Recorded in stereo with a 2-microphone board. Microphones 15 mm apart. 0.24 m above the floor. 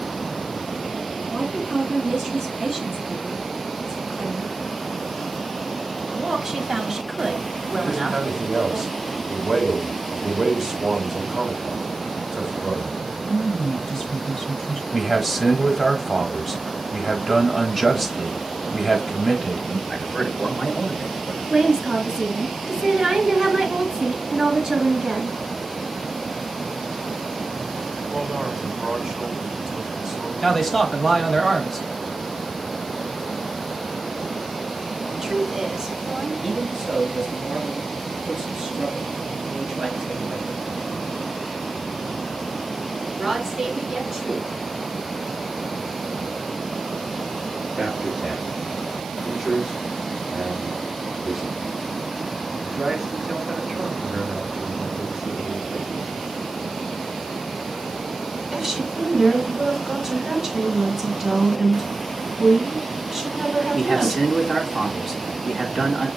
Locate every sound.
1.3 s a woman speaking: 20° right (ahead or behind), 3 m
6.1 s a woman speaking: 20° right (ahead or behind), 1.1 m
7.8 s a man speaking: 20° right (ahead or behind), 1.3 m
13.3 s a woman speaking: 35° left (ahead or behind), 2 m
14.9 s a man speaking: 10° left (ahead or behind), 1.0 m
19.9 s a man speaking: 25° left (ahead or behind), 1.2 m
21.5 s a woman speaking: 40° right (ahead or behind), 2 m
28.1 s a man speaking: 20° right (ahead or behind), 1.7 m
30.4 s a man speaking: 20° left (ahead or behind), 1.0 m
35.1 s a woman speaking: 30° right (ahead or behind), 1.1 m
36.4 s a man speaking: 45° right (ahead or behind), 3 m
43.1 s a woman speaking: 10° right (ahead or behind), 3 m
47.8 s a man speaking: 15° right (ahead or behind), 3 m
52.6 s a man speaking: 30° right (ahead or behind), 1.6 m
58.5 s a woman speaking: 20° right (ahead or behind), 1.4 m
63.7 s a man speaking: 10° left (ahead or behind), 1.8 m